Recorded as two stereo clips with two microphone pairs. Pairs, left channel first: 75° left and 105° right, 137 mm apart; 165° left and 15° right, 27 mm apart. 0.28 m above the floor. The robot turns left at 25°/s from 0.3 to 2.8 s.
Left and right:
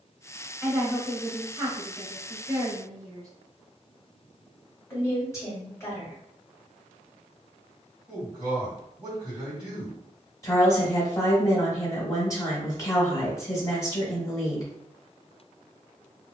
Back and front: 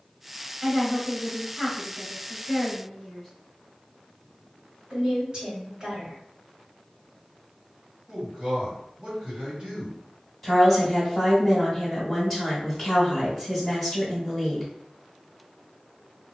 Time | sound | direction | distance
0.6 | a woman speaking | 40° right | 1.1 m
4.9 | a woman speaking | 20° left | 1.7 m
8.1 | a man speaking | 30° right | 2.0 m
10.4 | a woman speaking | 80° left | 1.0 m